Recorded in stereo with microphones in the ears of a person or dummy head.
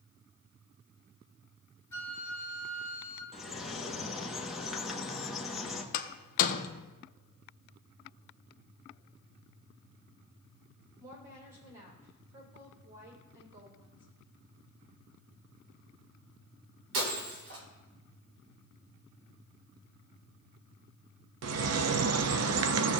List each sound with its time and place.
1.9 s a flute: 15° left (ahead or behind), 2 m
3.3 s a bird: centre (ahead or behind), 1.4 m
5.9 s a door slam: 50° left (ahead or behind), 0.9 m
11.0 s a woman speaking: 55° right (ahead or behind), 4 m
16.9 s breaking glass: 70° right (ahead or behind), 3.5 m
21.4 s a bird: 70° right (ahead or behind), 0.6 m